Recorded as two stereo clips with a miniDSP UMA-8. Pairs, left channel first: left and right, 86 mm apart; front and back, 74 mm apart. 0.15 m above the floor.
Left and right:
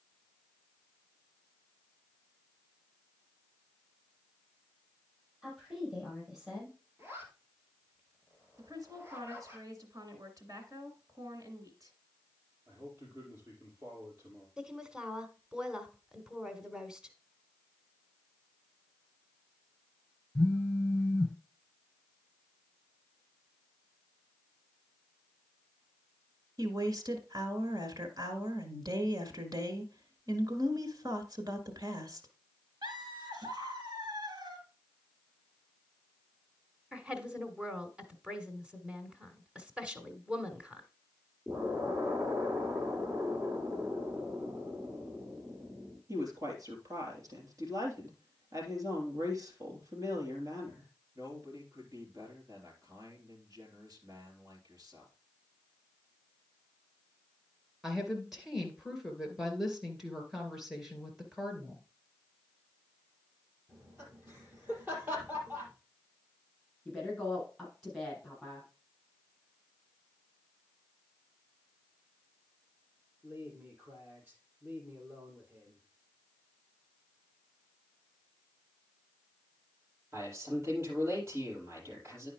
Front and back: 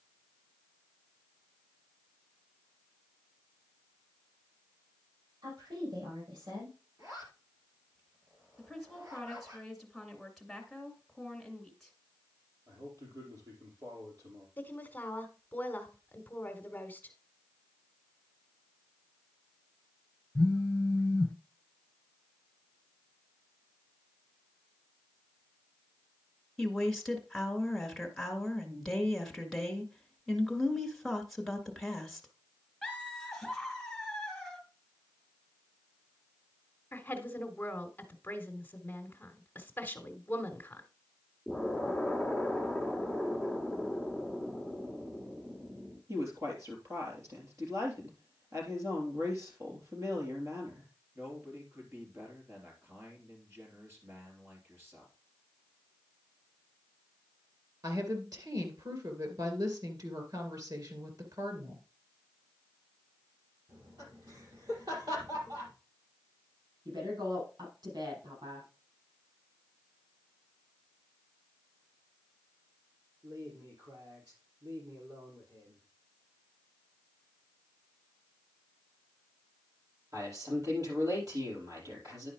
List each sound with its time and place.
5.4 s a woman speaking: 175° right, 4.5 m
7.0 s a zipper: 150° right, 2.5 m
8.6 s a woman speaking: 90° right, 2 m
12.7 s a man speaking: 150° right, 5.5 m
14.6 s a woman speaking: 20° right, 1.2 m
20.4 s a phone buzzing: 25° left, 1.1 m
26.6 s a woman speaking: 85° right, 1.8 m
32.8 s laughter: 90° right, 2.5 m
36.9 s a woman speaking: 30° right, 1.2 m
41.5 s an explosion: 100° right, 1.7 m
46.1 s a woman speaking: 135° right, 3 m
51.1 s a man speaking: 125° right, 3.5 m
57.8 s a woman speaking: 175° right, 2.5 m
63.7 s laughter: 155° right, 5 m
66.8 s a woman speaking: 175° left, 6 m
73.2 s a man speaking: 155° right, 3.5 m
80.1 s a man speaking: 145° right, 5 m